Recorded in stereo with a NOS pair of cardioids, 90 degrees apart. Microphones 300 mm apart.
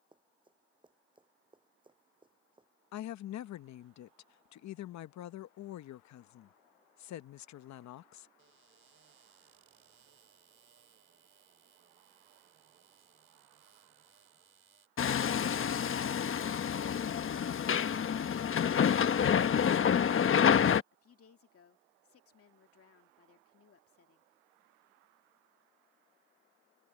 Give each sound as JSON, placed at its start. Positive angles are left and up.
{"t": 0.1, "sound": "running footsteps", "azimuth_deg": -15}
{"t": 2.9, "sound": "a woman speaking", "azimuth_deg": 65}
{"t": 8.4, "sound": "a cupboard door", "azimuth_deg": -40}
{"t": 15.0, "sound": "hammering", "azimuth_deg": 45}
{"t": 20.9, "sound": "a woman speaking", "azimuth_deg": 50}